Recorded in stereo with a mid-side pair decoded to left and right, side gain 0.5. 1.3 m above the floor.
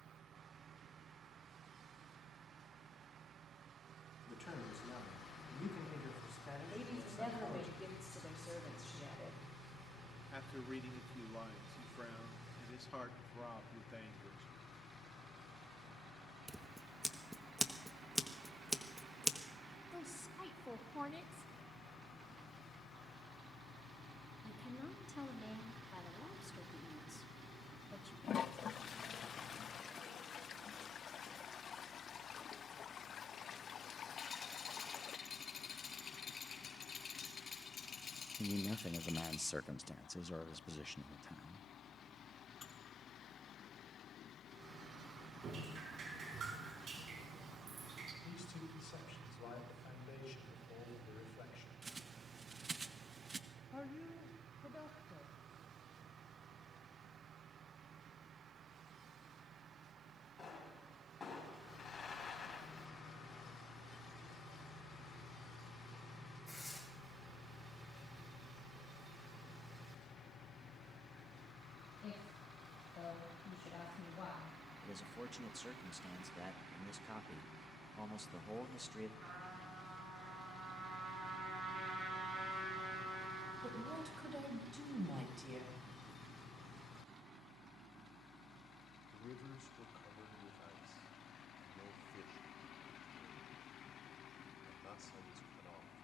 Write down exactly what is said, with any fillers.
The term is young. You can enter for Spanish. Ladies never make gifts to their servants, she added. After reading a few lines, he frowned, and his heart throbbed with anguish. Those spiteful hornets! You cannot tell a man by the lobster he eats, but you can. He knew nothing of the man's circumstances or of his position in the town. These two conceptions lie at the foundation of all of the reflection. Are you the doctor? You should ask me why. It is a fortunate circumstance that, in this copy, almost the whole history of... But what could I do, my dear? The rivers were covered with ice, and no fish. And thus I was cut off.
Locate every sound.
4.3 s a man speaking: 15° left, 8 m
6.7 s a woman speaking: straight ahead, 3.5 m
10.3 s a man speaking: 5° left, 1.6 m
16.5 s scissors: 10° right, 1.3 m
19.9 s a woman speaking: 5° left, 1.8 m
24.4 s a woman speaking: 10° left, 2.5 m
28.2 s a toilet flushing: 45° left, 0.5 m
34.2 s a rattle: 30° left, 7 m
38.4 s a man speaking: 5° left, 0.6 m
42.6 s dishes clattering: 30° left, 2.5 m
45.4 s dripping: 50° right, 5 m
48.2 s a man speaking: 65° left, 5.5 m
51.8 s a bird: 30° right, 1.1 m
53.7 s a woman speaking: 10° left, 1.6 m
60.4 s a pop: 35° left, 5.5 m
66.5 s tearing paper: 5° right, 7 m
72.0 s a woman speaking: 45° left, 7 m
74.8 s a man speaking: 10° right, 1.6 m
79.2 s a trumpet: 45° right, 8.5 m
83.6 s a woman speaking: 25° right, 6.5 m
89.1 s a man speaking: 45° left, 2.5 m